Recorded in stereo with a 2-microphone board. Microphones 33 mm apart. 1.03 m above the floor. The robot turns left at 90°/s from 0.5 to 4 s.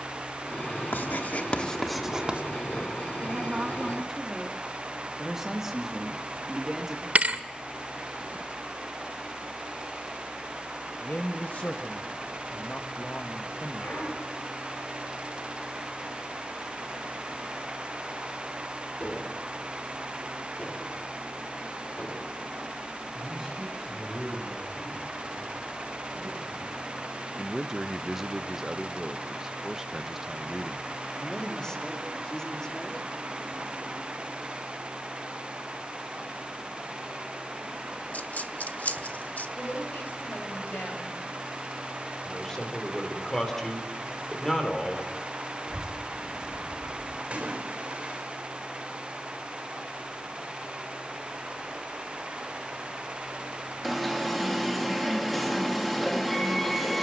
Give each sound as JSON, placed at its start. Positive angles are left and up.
{"t": 0.9, "sound": "writing", "side_deg": 85, "distance_m": 1.3}
{"t": 3.2, "sound": "a woman speaking", "azimuth_deg": -110, "distance_m": 2.5}
{"t": 5.2, "sound": "a man speaking", "side_deg": -15, "distance_m": 1.9}
{"t": 7.2, "sound": "a thud", "side_deg": -50, "distance_m": 1.0}
{"t": 11.0, "sound": "a man speaking", "side_deg": 55, "distance_m": 0.9}
{"t": 13.8, "sound": "a clunk", "side_deg": 55, "distance_m": 6.5}
{"t": 19.0, "sound": "tapping", "side_deg": 60, "distance_m": 3.0}
{"t": 23.1, "sound": "a man speaking", "side_deg": -10, "distance_m": 9.5}
{"t": 27.4, "sound": "a man speaking", "side_deg": -15, "distance_m": 0.8}
{"t": 31.2, "sound": "a man speaking", "side_deg": 20, "distance_m": 3.0}
{"t": 38.1, "sound": "a dropped coin", "side_deg": 55, "distance_m": 1.2}
{"t": 39.6, "sound": "a woman speaking", "side_deg": 70, "distance_m": 6.0}
{"t": 42.2, "sound": "a man speaking", "side_deg": 15, "distance_m": 4.0}
{"t": 45.7, "sound": "a child speaking", "side_deg": -25, "distance_m": 1.1}
{"t": 47.3, "sound": "a splash", "side_deg": -40, "distance_m": 4.5}
{"t": 53.8, "sound": "an alarm", "side_deg": 0, "distance_m": 2.0}